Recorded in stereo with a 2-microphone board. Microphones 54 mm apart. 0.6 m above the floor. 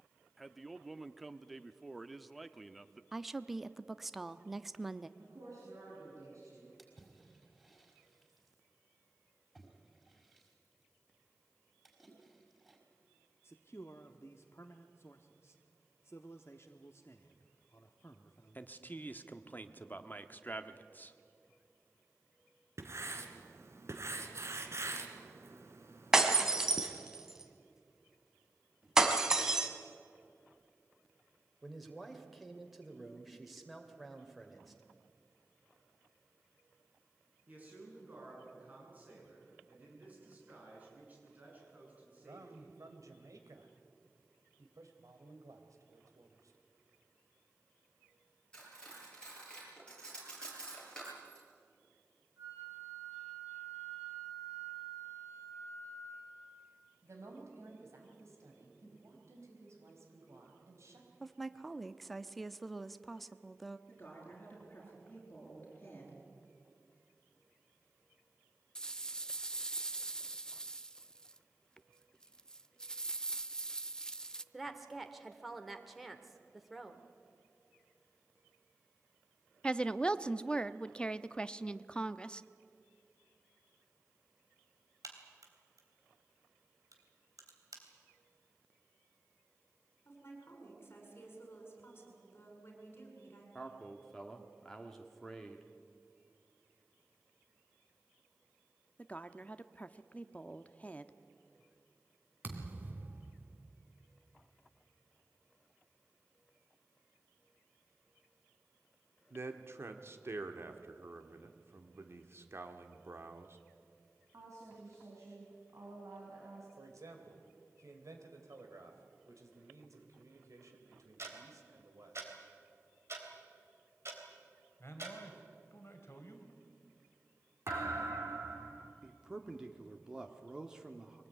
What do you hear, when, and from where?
0.4 s a man speaking: centre (ahead or behind), 0.7 m
3.1 s a woman speaking: centre (ahead or behind), 0.7 m
5.2 s a woman speaking: 65° right (ahead or behind), 8 m
6.8 s a splash: 5° right (ahead or behind), 5.5 m
13.4 s a man speaking: 50° left (ahead or behind), 0.9 m
18.6 s a man speaking: 35° left (ahead or behind), 1.1 m
22.8 s writing: 55° right (ahead or behind), 2.5 m
26.1 s breaking glass: 10° right (ahead or behind), 1.9 m
31.6 s a man speaking: centre (ahead or behind), 2.5 m
37.5 s a man speaking: 30° right (ahead or behind), 8 m
42.2 s a man speaking: 75° right (ahead or behind), 2.5 m
48.5 s cutlery clinking: 15° left (ahead or behind), 8 m
52.4 s a flute: 50° right (ahead or behind), 8.5 m
57.0 s a woman speaking: 55° right (ahead or behind), 4.5 m
61.2 s a woman speaking: 5° left (ahead or behind), 0.7 m
63.9 s a woman speaking: 30° left (ahead or behind), 8 m
68.8 s a rattle: 10° left (ahead or behind), 0.6 m
74.5 s a woman speaking: centre (ahead or behind), 1.5 m
79.6 s a woman speaking: 20° left (ahead or behind), 0.6 m
85.0 s a crack: 75° right (ahead or behind), 3.5 m
90.0 s a woman speaking: 40° left (ahead or behind), 7 m
93.5 s a man speaking: 5° left (ahead or behind), 1.2 m
99.0 s a woman speaking: 25° left (ahead or behind), 0.7 m
102.4 s a thud: 35° right (ahead or behind), 2.5 m
109.3 s a man speaking: 45° right (ahead or behind), 1.5 m
114.3 s a woman speaking: 60° right (ahead or behind), 5 m
116.8 s a man speaking: 65° right (ahead or behind), 3 m
121.2 s ticking: 50° right (ahead or behind), 3.5 m
124.8 s a man speaking: 50° left (ahead or behind), 2.5 m
127.7 s a thud: 55° right (ahead or behind), 4 m
129.0 s a man speaking: 10° right (ahead or behind), 1.2 m